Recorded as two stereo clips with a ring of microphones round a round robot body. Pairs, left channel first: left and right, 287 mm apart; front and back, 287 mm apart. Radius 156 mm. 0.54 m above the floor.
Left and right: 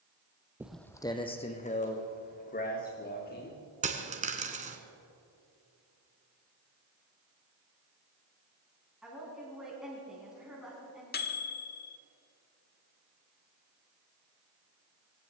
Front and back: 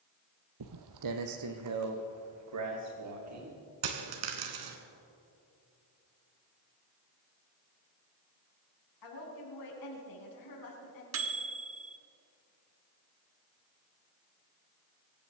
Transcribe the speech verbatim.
Deniston Hill grass walking.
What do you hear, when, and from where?
0.6 s footsteps: 170° right, 1.0 m; by 3.5 s 145° left, 5 m
3.8 s a dropped coin: 155° right, 1.8 m
9.0 s a woman speaking: straight ahead, 5 m
11.1 s a microwave: 145° left, 1.3 m